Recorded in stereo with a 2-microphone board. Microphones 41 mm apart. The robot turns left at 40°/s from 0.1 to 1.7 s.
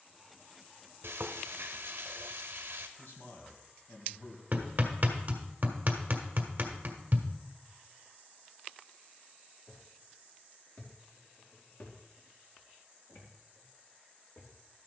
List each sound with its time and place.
1.0 s frying: 80° right, 1.0 m; by 2.9 s 60° right (ahead or behind), 1.0 m
3.0 s a man speaking: 65° left (ahead or behind), 3 m
4.5 s hammering: 40° right (ahead or behind), 1.6 m
9.7 s footsteps: 60° left (ahead or behind), 5 m; by 14.5 s 75° left (ahead or behind), 3 m